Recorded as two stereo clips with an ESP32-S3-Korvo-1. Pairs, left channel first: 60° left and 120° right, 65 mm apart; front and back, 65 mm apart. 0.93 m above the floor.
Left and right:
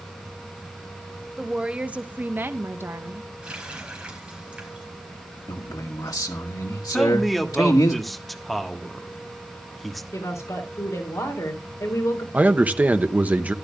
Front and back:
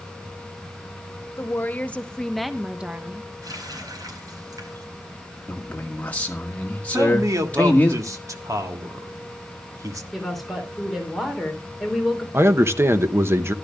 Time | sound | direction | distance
1.4 | a woman speaking | 45° right | 1.0 m
3.4 | a running tap | 165° left | 4.5 m
5.5 | a man speaking | 65° left | 1.8 m
6.9 | a man speaking | 150° left | 1.4 m
10.1 | a woman speaking | 90° left | 3.5 m
12.3 | a man speaking | 170° right | 0.8 m